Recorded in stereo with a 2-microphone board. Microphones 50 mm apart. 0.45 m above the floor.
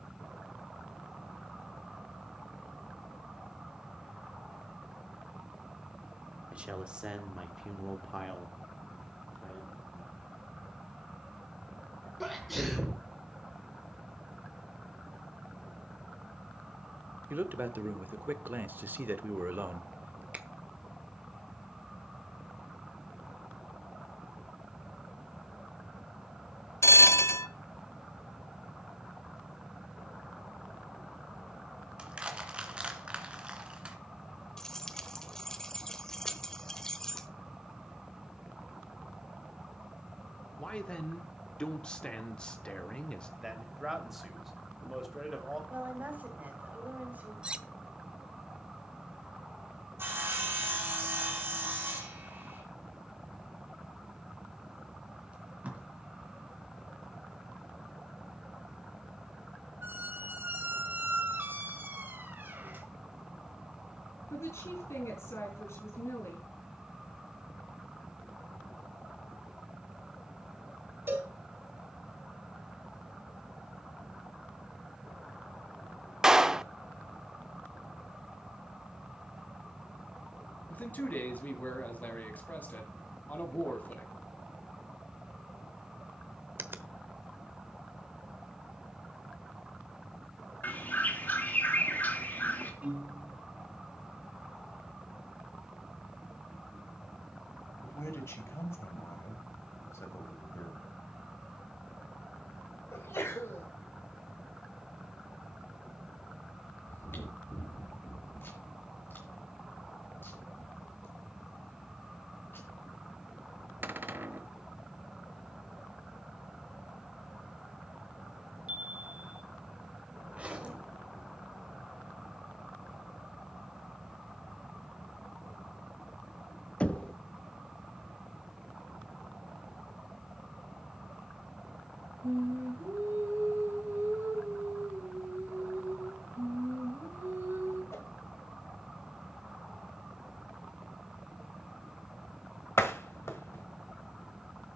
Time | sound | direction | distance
6.5 | a man speaking | 25° right (ahead or behind) | 1.5 m
12.2 | a sneeze | centre (ahead or behind) | 1.6 m
17.3 | a man speaking | 45° right (ahead or behind) | 0.9 m
20.3 | a finger snap | 30° right (ahead or behind) | 1.0 m
26.8 | a bell | 75° left (ahead or behind) | 0.6 m
32.0 | crushing | 25° right (ahead or behind) | 2.0 m
34.6 | keys jangling | 15° left (ahead or behind) | 1.0 m
40.6 | a man speaking | 20° left (ahead or behind) | 0.9 m
43.4 | a man speaking | 5° right (ahead or behind) | 2.5 m
45.7 | a woman speaking | 35° right (ahead or behind) | 3 m
47.4 | cutlery clinking | 20° right (ahead or behind) | 0.8 m
50.0 | sawing | 55° right (ahead or behind) | 6 m
55.3 | tape being pulled | 30° right (ahead or behind) | 3 m
59.8 | a squeak | 45° right (ahead or behind) | 1.7 m
64.3 | a woman speaking | 70° left (ahead or behind) | 7 m
71.1 | a cowbell | 55° right (ahead or behind) | 3.5 m
76.2 | a clap | 10° right (ahead or behind) | 0.5 m
80.7 | a man speaking | 35° left (ahead or behind) | 3 m
86.6 | a finger snap | 50° right (ahead or behind) | 1.0 m
90.6 | a bird | 40° left (ahead or behind) | 2.5 m
92.8 | a piano | 35° right (ahead or behind) | 4.5 m
97.8 | a man speaking | 65° left (ahead or behind) | 2.5 m
102.9 | a sneeze | 60° left (ahead or behind) | 3 m
106.9 | chewing | 50° left (ahead or behind) | 6 m
113.8 | a cupboard door | 45° right (ahead or behind) | 0.8 m
118.7 | a chime | 30° right (ahead or behind) | 1.2 m
120.3 | a zipper | 25° right (ahead or behind) | 2 m
126.8 | knocking | 25° left (ahead or behind) | 0.5 m
132.2 | singing | 55° right (ahead or behind) | 3 m
137.9 | a whoosh | 65° left (ahead or behind) | 1.8 m
142.8 | a door slam | 60° left (ahead or behind) | 1.7 m